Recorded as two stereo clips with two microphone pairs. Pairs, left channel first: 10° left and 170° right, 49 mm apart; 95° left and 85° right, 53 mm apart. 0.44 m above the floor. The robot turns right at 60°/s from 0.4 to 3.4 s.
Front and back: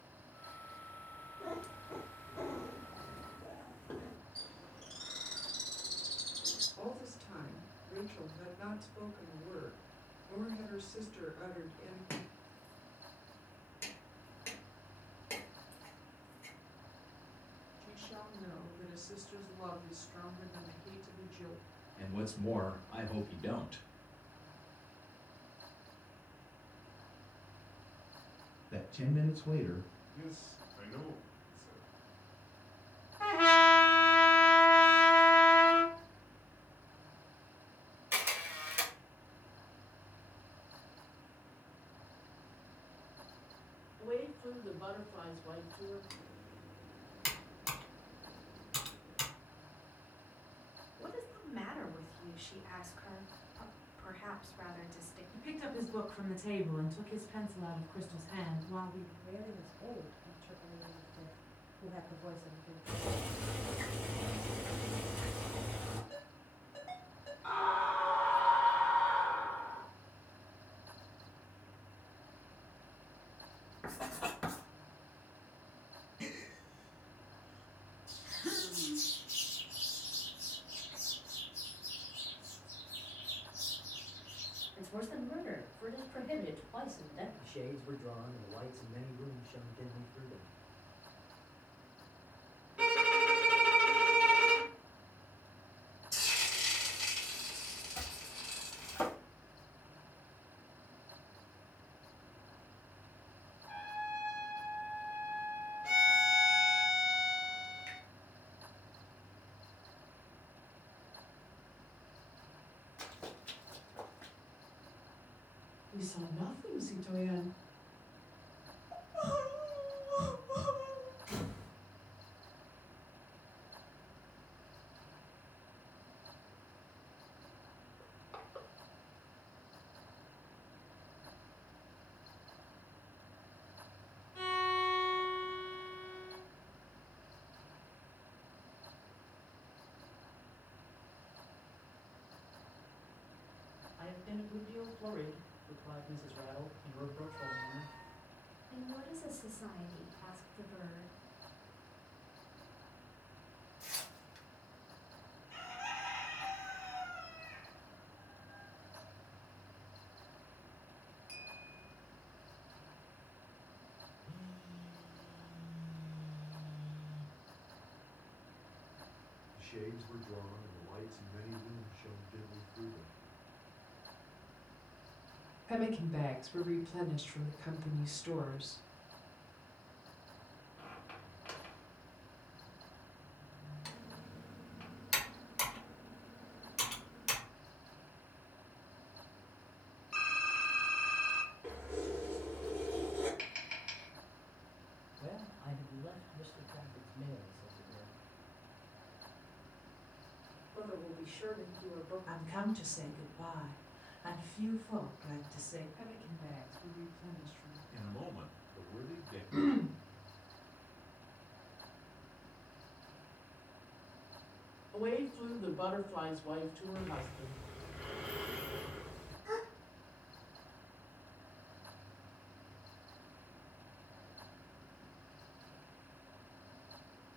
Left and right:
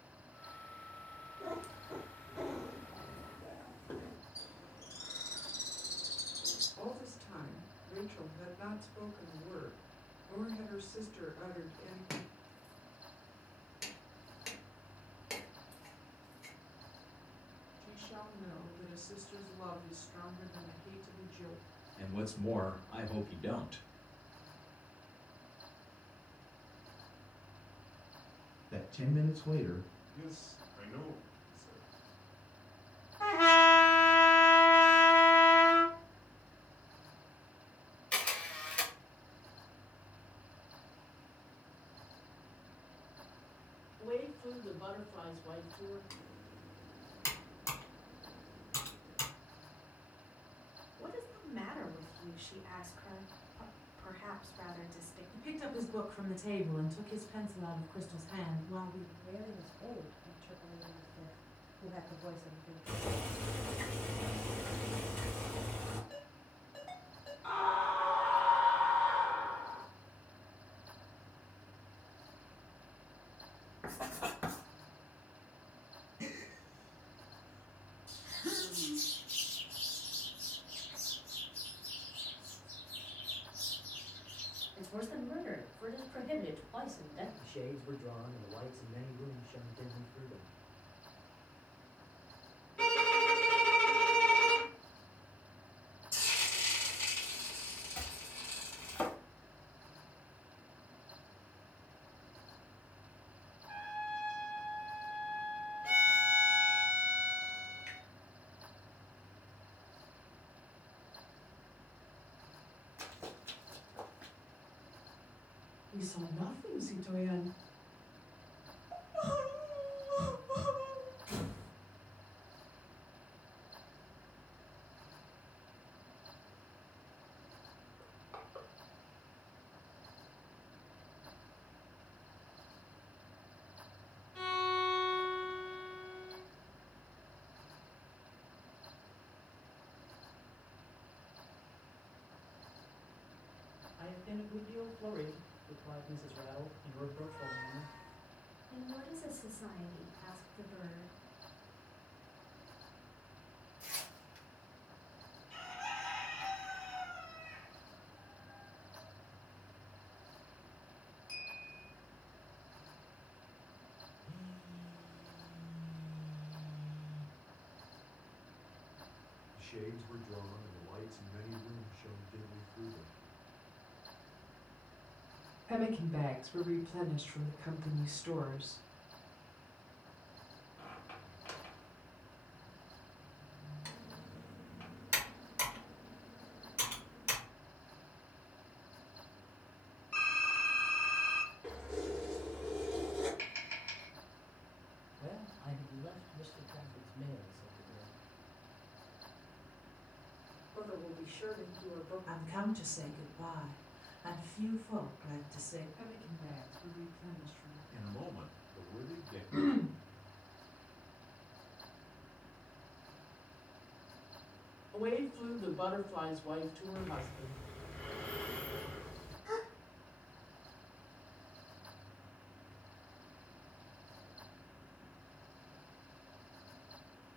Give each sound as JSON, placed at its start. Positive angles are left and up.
{"t": 1.4, "sound": "a cat meowing", "azimuth_deg": -70, "distance_m": 0.6}
{"t": 4.3, "sound": "a bird", "azimuth_deg": 85, "distance_m": 0.9}
{"t": 6.8, "sound": "a woman speaking", "azimuth_deg": 120, "distance_m": 1.1}
{"t": 12.1, "sound": "chopping", "azimuth_deg": -10, "distance_m": 0.8}
{"t": 17.8, "sound": "a woman speaking", "azimuth_deg": 130, "distance_m": 1.0}
{"t": 22.0, "sound": "a man speaking", "azimuth_deg": 35, "distance_m": 0.8}
{"t": 28.7, "sound": "a man speaking", "azimuth_deg": 20, "distance_m": 1.9}
{"t": 30.1, "sound": "a man speaking", "azimuth_deg": -15, "distance_m": 1.2}
{"t": 33.2, "sound": "a trumpet", "azimuth_deg": 65, "distance_m": 0.6}
{"t": 38.1, "sound": "a camera shutter", "azimuth_deg": 155, "distance_m": 0.7}
{"t": 44.0, "sound": "a woman speaking", "azimuth_deg": -165, "distance_m": 1.2}
{"t": 46.1, "sound": "typing on a keyboard", "azimuth_deg": 100, "distance_m": 1.2}
{"t": 51.0, "sound": "a woman speaking", "azimuth_deg": -40, "distance_m": 1.7}
{"t": 55.3, "sound": "a woman speaking", "azimuth_deg": 15, "distance_m": 1.4}
{"t": 59.2, "sound": "a woman speaking", "azimuth_deg": -155, "distance_m": 1.3}
{"t": 62.9, "sound": "boiling", "azimuth_deg": 145, "distance_m": 0.9}
{"t": 66.1, "sound": "a ringtone", "azimuth_deg": -5, "distance_m": 1.2}
{"t": 67.4, "sound": "a scream", "azimuth_deg": 45, "distance_m": 0.8}
{"t": 73.8, "sound": "writing", "azimuth_deg": -60, "distance_m": 2.0}
{"t": 76.2, "sound": "a gasp", "azimuth_deg": -85, "distance_m": 0.5}
{"t": 78.1, "sound": "a bird", "azimuth_deg": 35, "distance_m": 1.1}
{"t": 84.8, "sound": "a woman speaking", "azimuth_deg": -5, "distance_m": 1.4}
{"t": 87.4, "sound": "a man speaking", "azimuth_deg": 105, "distance_m": 1.4}
{"t": 92.8, "sound": "a violin", "azimuth_deg": 150, "distance_m": 0.6}
{"t": 96.1, "sound": "frying", "azimuth_deg": 95, "distance_m": 1.4}
{"t": 98.0, "sound": "chopping", "azimuth_deg": 35, "distance_m": 0.7}
{"t": 103.7, "sound": "a trumpet", "azimuth_deg": -70, "distance_m": 1.6}
{"t": 105.8, "sound": "a violin", "azimuth_deg": -115, "distance_m": 0.9}
{"t": 107.9, "sound": "a finger snap", "azimuth_deg": -155, "distance_m": 0.9}
{"t": 113.0, "sound": "running footsteps", "azimuth_deg": -60, "distance_m": 1.5}
{"t": 115.9, "sound": "a woman speaking", "azimuth_deg": -110, "distance_m": 1.2}
{"t": 118.9, "sound": "crying", "azimuth_deg": 20, "distance_m": 1.4}
{"t": 121.3, "sound": "a camera shutter", "azimuth_deg": -100, "distance_m": 1.6}
{"t": 128.0, "sound": "crushing", "azimuth_deg": -50, "distance_m": 0.9}
{"t": 134.3, "sound": "a violin", "azimuth_deg": 15, "distance_m": 1.7}
{"t": 144.0, "sound": "a man speaking", "azimuth_deg": -95, "distance_m": 1.4}
{"t": 147.2, "sound": "a squeak", "azimuth_deg": 75, "distance_m": 0.9}
{"t": 148.7, "sound": "a woman speaking", "azimuth_deg": -60, "distance_m": 1.1}
{"t": 153.8, "sound": "tearing paper", "azimuth_deg": -110, "distance_m": 0.9}
{"t": 155.5, "sound": "a bird", "azimuth_deg": 15, "distance_m": 1.2}
{"t": 161.3, "sound": "a clink", "azimuth_deg": 150, "distance_m": 0.9}
{"t": 164.2, "sound": "a phone buzzing", "azimuth_deg": 85, "distance_m": 1.4}
{"t": 169.5, "sound": "a man speaking", "azimuth_deg": -170, "distance_m": 0.7}
{"t": 175.7, "sound": "a woman speaking", "azimuth_deg": -80, "distance_m": 0.8}
{"t": 180.8, "sound": "a squeak", "azimuth_deg": 60, "distance_m": 1.2}
{"t": 183.8, "sound": "typing on a keyboard", "azimuth_deg": -85, "distance_m": 1.1}
{"t": 190.1, "sound": "typing on a keyboard", "azimuth_deg": 75, "distance_m": 0.8}
{"t": 191.6, "sound": "keys jangling", "azimuth_deg": -160, "distance_m": 1.0}
{"t": 193.4, "sound": "tapping", "azimuth_deg": -105, "distance_m": 0.8}
{"t": 195.2, "sound": "a man speaking", "azimuth_deg": 10, "distance_m": 0.8}
{"t": 200.7, "sound": "a woman speaking", "azimuth_deg": 115, "distance_m": 1.0}
{"t": 202.3, "sound": "a woman speaking", "azimuth_deg": -105, "distance_m": 1.2}
{"t": 206.0, "sound": "a woman speaking", "azimuth_deg": -75, "distance_m": 1.3}
{"t": 207.9, "sound": "a man speaking", "azimuth_deg": -60, "distance_m": 0.8}
{"t": 209.5, "sound": "throat clearing", "azimuth_deg": 105, "distance_m": 1.6}
{"t": 214.9, "sound": "a woman speaking", "azimuth_deg": 10, "distance_m": 1.4}
{"t": 216.9, "sound": "breathing", "azimuth_deg": 140, "distance_m": 0.6}
{"t": 219.4, "sound": "a gasp", "azimuth_deg": -165, "distance_m": 0.6}